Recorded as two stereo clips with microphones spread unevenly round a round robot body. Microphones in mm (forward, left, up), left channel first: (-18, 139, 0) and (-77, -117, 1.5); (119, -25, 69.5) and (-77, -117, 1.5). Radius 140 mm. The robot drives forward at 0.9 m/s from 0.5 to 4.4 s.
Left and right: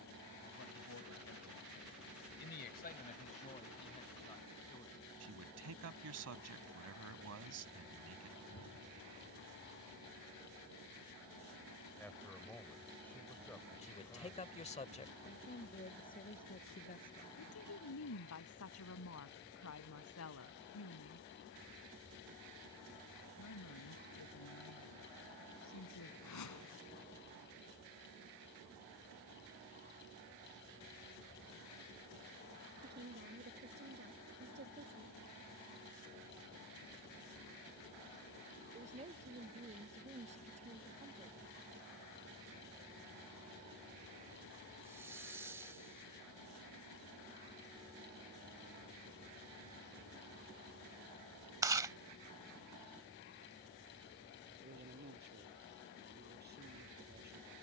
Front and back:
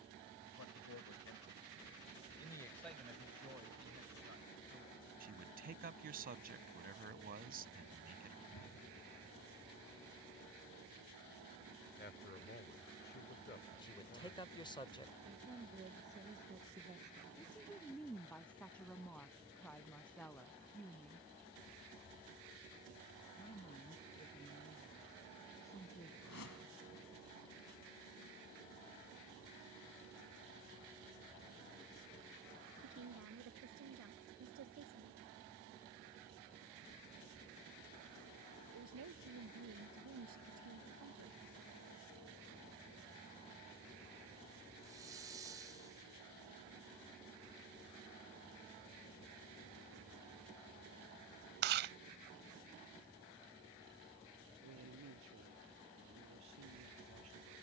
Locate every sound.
0.6 s a man speaking: 45° left; by 5.0 s 150° left
5.2 s a man speaking: 125° right
8.5 s an explosion: 30° left
12.0 s a man speaking: straight ahead
13.8 s a man speaking: 110° left
15.2 s a woman speaking: 135° left
17.4 s a woman speaking: 110° left
23.4 s a woman speaking: 95° left
26.2 s a whoosh: 60° left
32.8 s a woman speaking: 155° right
38.7 s a woman speaking: 165° right
44.8 s a hiss: 175° right
51.6 s chewing: straight behind
54.6 s a man speaking: 155° right